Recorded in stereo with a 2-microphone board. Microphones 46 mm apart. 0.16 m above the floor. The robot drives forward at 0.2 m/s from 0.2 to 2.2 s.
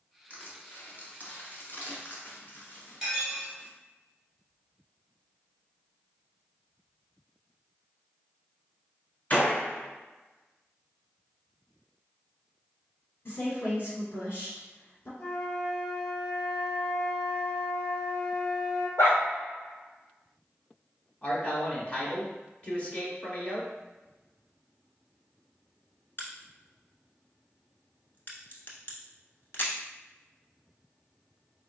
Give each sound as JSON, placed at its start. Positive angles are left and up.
{"t": 0.3, "sound": "crushing", "side_deg": 40, "distance_m": 1.0}
{"t": 3.0, "sound": "dishes clattering", "side_deg": -5, "distance_m": 1.4}
{"t": 9.3, "sound": "a gunshot", "side_deg": 40, "distance_m": 1.4}
{"t": 13.2, "sound": "a woman speaking", "side_deg": 50, "distance_m": 1.7}
{"t": 15.2, "sound": "a flute", "side_deg": 35, "distance_m": 1.2}
{"t": 19.0, "sound": "a dog barking", "side_deg": 70, "distance_m": 1.4}
{"t": 21.2, "sound": "a man speaking", "side_deg": 25, "distance_m": 1.1}
{"t": 26.2, "sound": "a crack", "side_deg": 45, "distance_m": 0.7}